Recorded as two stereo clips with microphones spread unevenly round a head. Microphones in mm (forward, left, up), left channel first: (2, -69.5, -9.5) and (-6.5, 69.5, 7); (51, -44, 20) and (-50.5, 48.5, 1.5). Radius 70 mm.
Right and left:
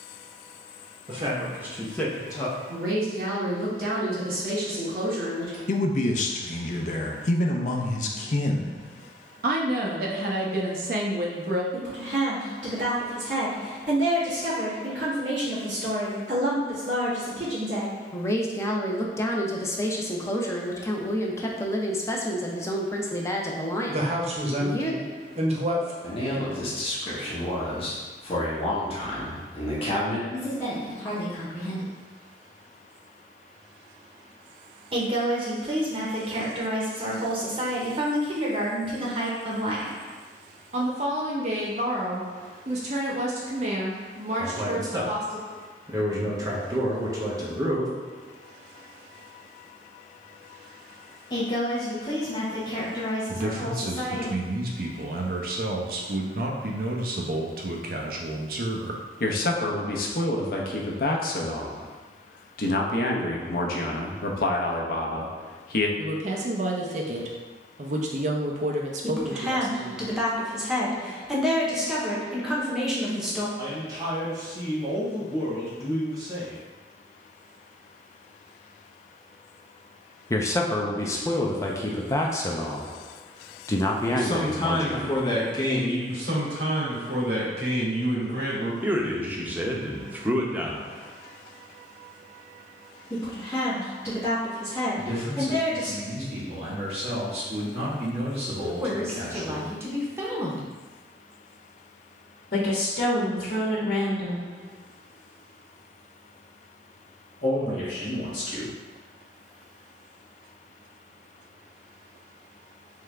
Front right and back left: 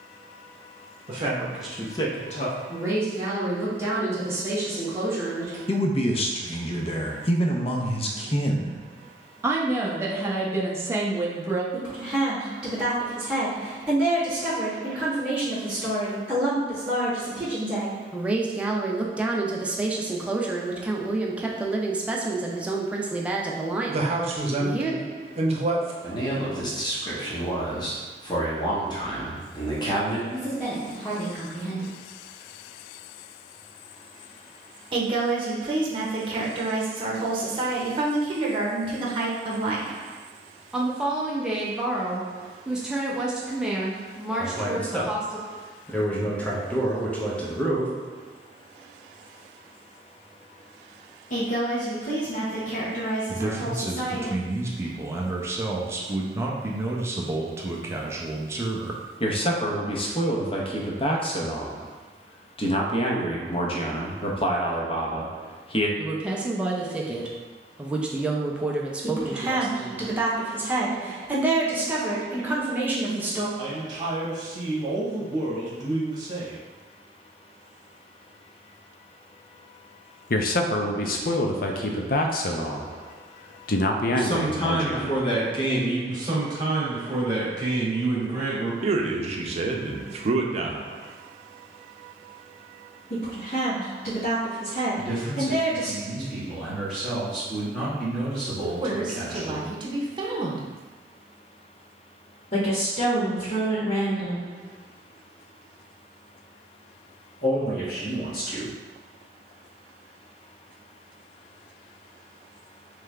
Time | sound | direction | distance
1.1 | a man speaking | 140° left | 0.9 m
2.7 | a woman speaking | 70° left | 1.6 m
5.7 | a man speaking | 90° right | 0.6 m
9.4 | a woman speaking | 65° left | 0.8 m
11.7 | a woman speaking | 55° left | 1.7 m
18.1 | a woman speaking | 150° right | 0.6 m
23.9 | a man speaking | 130° left | 0.9 m
26.0 | a man speaking | 100° right | 1.2 m
30.3 | a woman speaking | 140° right | 1.0 m
34.9 | a woman speaking | 140° left | 0.9 m
40.7 | a woman speaking | 60° left | 0.8 m
44.4 | a man speaking | 40° left | 0.8 m
51.3 | a woman speaking | 40° right | 1.0 m
53.3 | a man speaking | 70° left | 0.6 m
59.2 | a man speaking | 100° right | 0.8 m
66.0 | a woman speaking | 60° left | 0.5 m
69.0 | a woman speaking | 170° right | 1.0 m
73.6 | a man speaking | 160° left | 1.1 m
80.3 | a man speaking | 20° right | 0.5 m
84.1 | a man speaking | 80° right | 0.9 m
86.1 | a man speaking | 75° left | 2.0 m
88.8 | a man speaking | 175° left | 0.6 m
93.1 | a woman speaking | 15° right | 1.6 m
95.0 | a man speaking | 45° left | 2.0 m
98.6 | a woman speaking | 170° left | 0.8 m
102.5 | a woman speaking | 80° right | 1.4 m
107.4 | a man speaking | 65° right | 1.8 m